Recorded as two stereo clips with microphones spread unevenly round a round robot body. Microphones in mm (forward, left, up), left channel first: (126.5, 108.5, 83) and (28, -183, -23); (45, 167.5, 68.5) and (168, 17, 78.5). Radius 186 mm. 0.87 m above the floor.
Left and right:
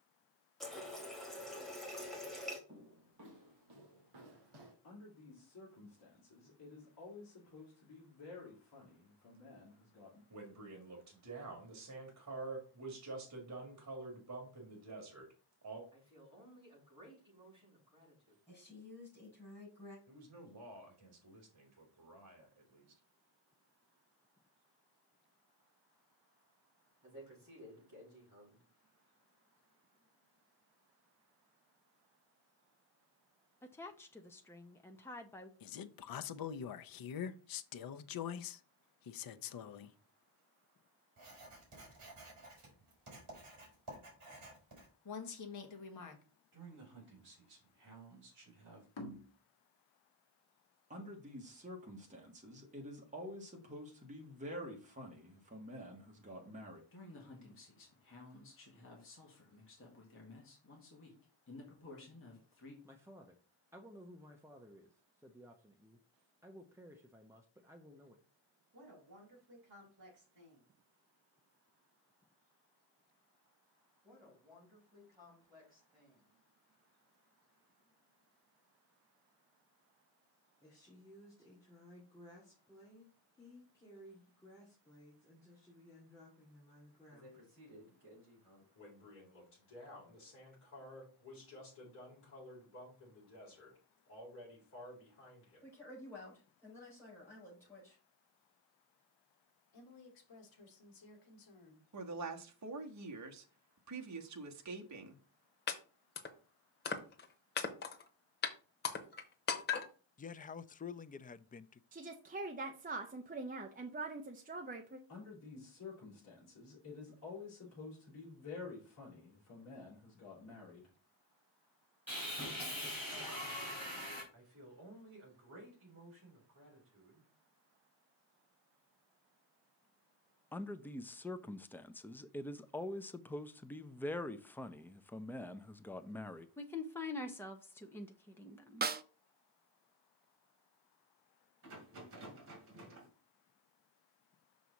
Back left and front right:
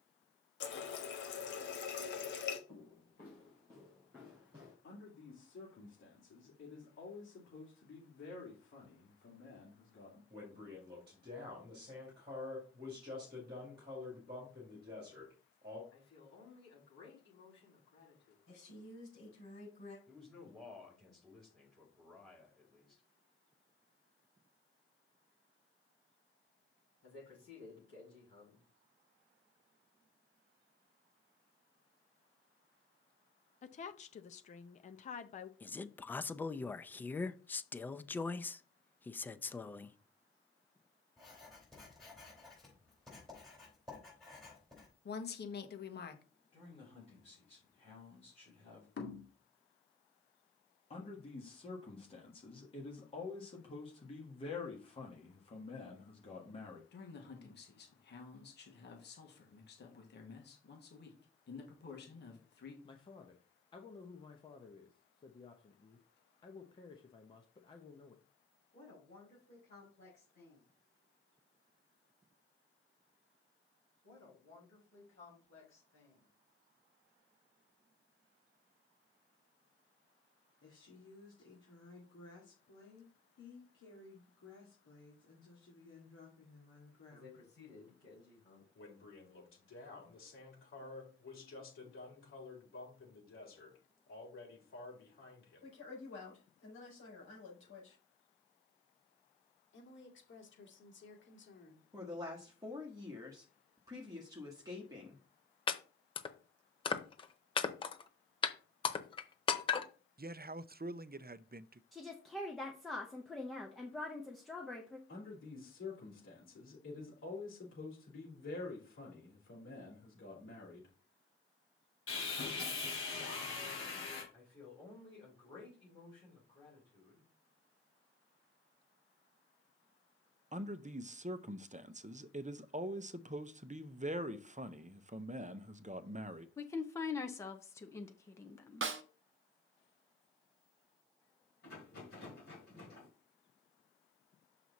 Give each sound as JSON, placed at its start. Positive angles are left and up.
{"t": 0.6, "sound": "a running tap", "azimuth_deg": 165, "distance_m": 0.7}
{"t": 2.7, "sound": "footsteps", "azimuth_deg": 180, "distance_m": 2.0}
{"t": 4.8, "sound": "a man speaking", "azimuth_deg": 120, "distance_m": 2.5}
{"t": 10.3, "sound": "a man speaking", "azimuth_deg": -120, "distance_m": 2.0}
{"t": 15.9, "sound": "a man speaking", "azimuth_deg": 175, "distance_m": 5.5}
{"t": 18.5, "sound": "a woman speaking", "azimuth_deg": 160, "distance_m": 5.0}
{"t": 20.1, "sound": "a man speaking", "azimuth_deg": -145, "distance_m": 3.0}
{"t": 27.0, "sound": "a man speaking", "azimuth_deg": 175, "distance_m": 5.5}
{"t": 33.6, "sound": "a woman speaking", "azimuth_deg": 170, "distance_m": 0.5}
{"t": 35.6, "sound": "a man speaking", "azimuth_deg": 50, "distance_m": 0.8}
{"t": 41.2, "sound": "writing", "azimuth_deg": -140, "distance_m": 4.0}
{"t": 45.0, "sound": "a woman speaking", "azimuth_deg": 120, "distance_m": 1.3}
{"t": 46.5, "sound": "a man speaking", "azimuth_deg": -165, "distance_m": 3.0}
{"t": 49.0, "sound": "knocking", "azimuth_deg": 105, "distance_m": 2.0}
{"t": 50.9, "sound": "a man speaking", "azimuth_deg": -165, "distance_m": 1.4}
{"t": 56.9, "sound": "a man speaking", "azimuth_deg": 135, "distance_m": 1.8}
{"t": 62.8, "sound": "a man speaking", "azimuth_deg": -170, "distance_m": 0.6}
{"t": 68.7, "sound": "a woman speaking", "azimuth_deg": -170, "distance_m": 4.0}
{"t": 74.0, "sound": "a woman speaking", "azimuth_deg": 165, "distance_m": 5.0}
{"t": 80.6, "sound": "a woman speaking", "azimuth_deg": 155, "distance_m": 1.9}
{"t": 87.1, "sound": "a man speaking", "azimuth_deg": -175, "distance_m": 5.0}
{"t": 88.8, "sound": "a man speaking", "azimuth_deg": 130, "distance_m": 4.0}
{"t": 95.6, "sound": "a woman speaking", "azimuth_deg": 160, "distance_m": 5.0}
{"t": 99.7, "sound": "a woman speaking", "azimuth_deg": 110, "distance_m": 2.5}
{"t": 101.9, "sound": "a woman speaking", "azimuth_deg": -130, "distance_m": 1.2}
{"t": 105.7, "sound": "chopping", "azimuth_deg": 70, "distance_m": 0.7}
{"t": 110.2, "sound": "a man speaking", "azimuth_deg": -5, "distance_m": 0.5}
{"t": 111.9, "sound": "a woman speaking", "azimuth_deg": -145, "distance_m": 0.6}
{"t": 115.1, "sound": "a man speaking", "azimuth_deg": 125, "distance_m": 3.5}
{"t": 122.1, "sound": "sawing", "azimuth_deg": 165, "distance_m": 4.0}
{"t": 124.3, "sound": "a man speaking", "azimuth_deg": -155, "distance_m": 3.0}
{"t": 130.5, "sound": "a man speaking", "azimuth_deg": -40, "distance_m": 0.6}
{"t": 136.6, "sound": "a woman speaking", "azimuth_deg": -175, "distance_m": 0.7}
{"t": 138.8, "sound": "a snare drum", "azimuth_deg": -40, "distance_m": 0.6}
{"t": 141.6, "sound": "a rattle", "azimuth_deg": -170, "distance_m": 1.7}